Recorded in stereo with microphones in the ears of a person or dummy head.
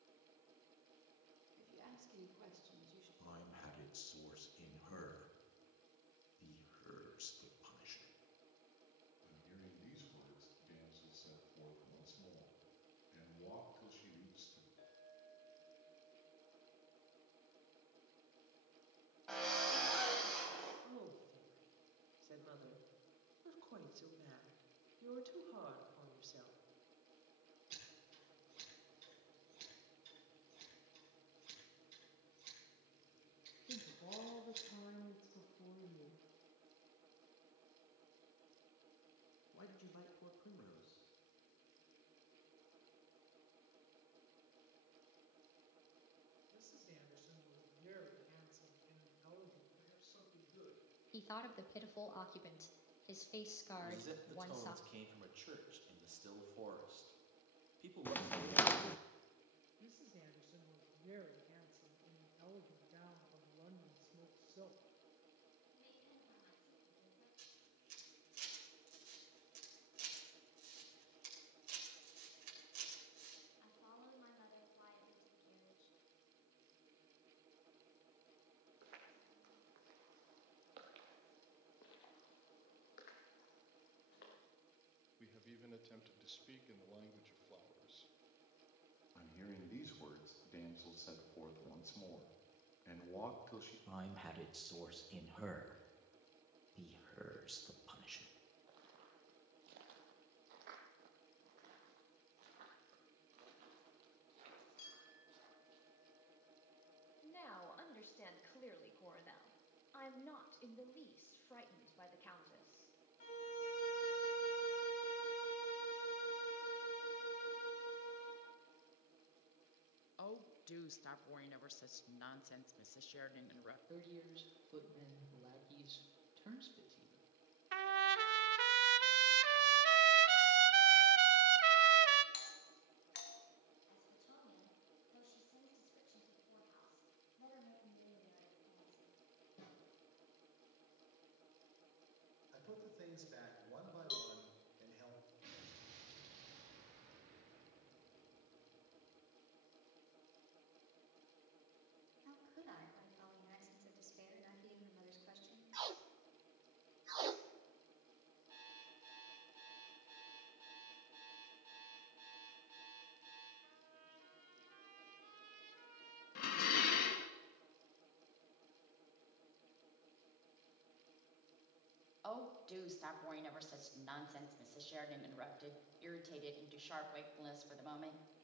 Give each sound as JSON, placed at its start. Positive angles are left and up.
{"t": 1.6, "sound": "a woman speaking", "side_deg": -60, "distance_m": 4.0}
{"t": 3.2, "sound": "a man speaking", "side_deg": 75, "distance_m": 2.0}
{"t": 9.2, "sound": "a man speaking", "side_deg": 75, "distance_m": 7.5}
{"t": 14.8, "sound": "a clink", "side_deg": 50, "distance_m": 4.0}
{"t": 19.3, "sound": "a drill", "side_deg": 0, "distance_m": 5.0}
{"t": 20.8, "sound": "a woman speaking", "side_deg": -70, "distance_m": 2.5}
{"t": 27.7, "sound": "scissors", "side_deg": -45, "distance_m": 5.5}
{"t": 33.7, "sound": "a woman speaking", "side_deg": 45, "distance_m": 1.4}
{"t": 39.5, "sound": "a man speaking", "side_deg": 80, "distance_m": 1.4}
{"t": 46.5, "sound": "a woman speaking", "side_deg": -50, "distance_m": 4.0}
{"t": 49.8, "sound": "a man speaking", "side_deg": 55, "distance_m": 5.0}
{"t": 51.1, "sound": "a woman speaking", "side_deg": 20, "distance_m": 1.2}
{"t": 53.8, "sound": "a man speaking", "side_deg": -40, "distance_m": 2.0}
{"t": 58.0, "sound": "a crack", "side_deg": 10, "distance_m": 0.5}
{"t": 59.8, "sound": "a woman speaking", "side_deg": -30, "distance_m": 1.2}
{"t": 65.7, "sound": "a woman speaking", "side_deg": 45, "distance_m": 8.5}
{"t": 67.4, "sound": "a camera shutter", "side_deg": -50, "distance_m": 4.0}
{"t": 73.6, "sound": "a woman speaking", "side_deg": 75, "distance_m": 2.5}
{"t": 78.8, "sound": "footsteps", "side_deg": -55, "distance_m": 3.5}
{"t": 85.2, "sound": "a man speaking", "side_deg": 0, "distance_m": 1.8}
{"t": 89.2, "sound": "a man speaking", "side_deg": 15, "distance_m": 2.0}
{"t": 93.9, "sound": "a man speaking", "side_deg": -5, "distance_m": 1.3}
{"t": 98.7, "sound": "footsteps", "side_deg": -20, "distance_m": 1.7}
{"t": 104.8, "sound": "a clink", "side_deg": 40, "distance_m": 8.5}
{"t": 107.2, "sound": "a woman speaking", "side_deg": 15, "distance_m": 1.8}
{"t": 113.2, "sound": "a violin", "side_deg": 40, "distance_m": 2.5}
{"t": 120.2, "sound": "a woman speaking", "side_deg": 65, "distance_m": 0.7}
{"t": 123.9, "sound": "a man speaking", "side_deg": -25, "distance_m": 1.8}
{"t": 127.7, "sound": "a trumpet", "side_deg": -55, "distance_m": 0.5}
{"t": 132.3, "sound": "a doorbell", "side_deg": 50, "distance_m": 1.3}
{"t": 133.9, "sound": "a woman speaking", "side_deg": 70, "distance_m": 6.0}
{"t": 139.6, "sound": "a snare drum", "side_deg": 50, "distance_m": 8.0}
{"t": 142.5, "sound": "a man speaking", "side_deg": -85, "distance_m": 5.0}
{"t": 144.1, "sound": "a cowbell", "side_deg": 25, "distance_m": 2.5}
{"t": 145.4, "sound": "an explosion", "side_deg": -45, "distance_m": 3.0}
{"t": 152.2, "sound": "a woman speaking", "side_deg": -55, "distance_m": 3.5}
{"t": 155.7, "sound": "tape being pulled", "side_deg": -25, "distance_m": 0.6}
{"t": 158.5, "sound": "an alarm clock", "side_deg": -15, "distance_m": 6.5}
{"t": 163.6, "sound": "a trumpet", "side_deg": -50, "distance_m": 8.0}
{"t": 166.3, "sound": "dishes clattering", "side_deg": 50, "distance_m": 0.8}
{"t": 172.2, "sound": "a woman speaking", "side_deg": -5, "distance_m": 2.0}